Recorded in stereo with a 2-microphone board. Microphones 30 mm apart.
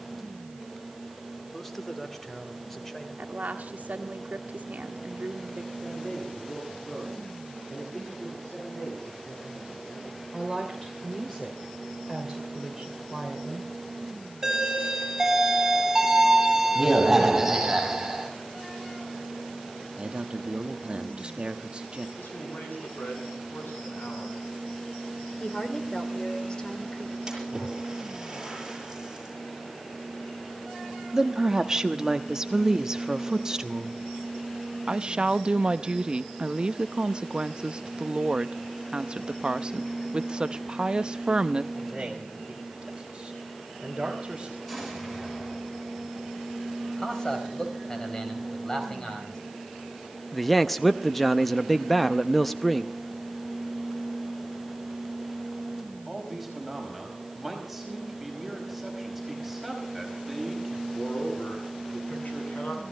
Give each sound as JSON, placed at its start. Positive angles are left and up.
{"t": 1.5, "sound": "a man speaking", "side_deg": 10, "distance_m": 1.7}
{"t": 3.2, "sound": "a woman speaking", "side_deg": -65, "distance_m": 1.8}
{"t": 5.8, "sound": "a man speaking", "side_deg": 35, "distance_m": 7.5}
{"t": 10.3, "sound": "a woman speaking", "side_deg": 0, "distance_m": 2.5}
{"t": 14.4, "sound": "a doorbell", "side_deg": -15, "distance_m": 5.0}
{"t": 20.0, "sound": "a man speaking", "side_deg": -35, "distance_m": 1.3}
{"t": 22.2, "sound": "a man speaking", "side_deg": 85, "distance_m": 8.0}
{"t": 25.4, "sound": "a woman speaking", "side_deg": 25, "distance_m": 2.5}
{"t": 27.3, "sound": "a splash", "side_deg": -10, "distance_m": 7.5}
{"t": 31.1, "sound": "a woman speaking", "side_deg": -20, "distance_m": 1.1}
{"t": 34.9, "sound": "a woman speaking", "side_deg": -30, "distance_m": 0.6}
{"t": 41.7, "sound": "a man speaking", "side_deg": -15, "distance_m": 3.0}
{"t": 44.7, "sound": "an explosion", "side_deg": 10, "distance_m": 8.5}
{"t": 46.9, "sound": "a man speaking", "side_deg": 20, "distance_m": 4.0}
{"t": 50.3, "sound": "a man speaking", "side_deg": 5, "distance_m": 0.6}
{"t": 56.1, "sound": "a man speaking", "side_deg": -5, "distance_m": 5.0}
{"t": 60.9, "sound": "a man speaking", "side_deg": 55, "distance_m": 7.5}